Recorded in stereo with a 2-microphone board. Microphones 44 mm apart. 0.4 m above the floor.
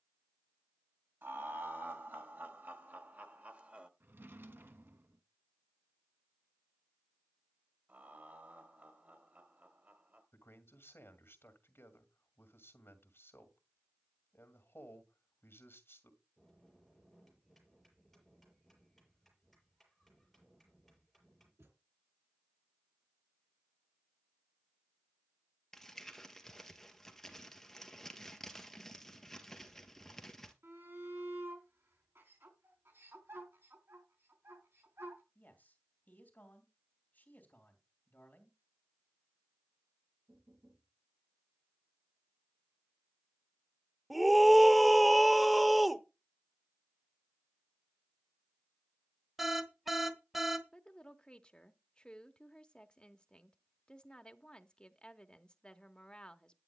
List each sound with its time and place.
1.2 s laughter: 60° right (ahead or behind), 2.5 m; by 3.9 s 30° right (ahead or behind), 1.3 m
4.0 s a drawer: 55° right (ahead or behind), 1.2 m
7.9 s laughter: 40° right (ahead or behind), 1.5 m
10.3 s a man speaking: 60° left (ahead or behind), 1.9 m
16.4 s a bell: 5° right (ahead or behind), 6.5 m
21.6 s a thud: 75° right (ahead or behind), 3 m
25.7 s crumpling: 5° left (ahead or behind), 1.4 m
30.6 s a shout: 65° right (ahead or behind), 4 m
35.4 s a man speaking: 30° left (ahead or behind), 3 m
40.3 s knocking: 45° right (ahead or behind), 9 m
44.1 s a scream: centre (ahead or behind), 0.9 m
49.4 s an alarm: 5° right (ahead or behind), 1.5 m
50.7 s a woman speaking: 20° left (ahead or behind), 0.8 m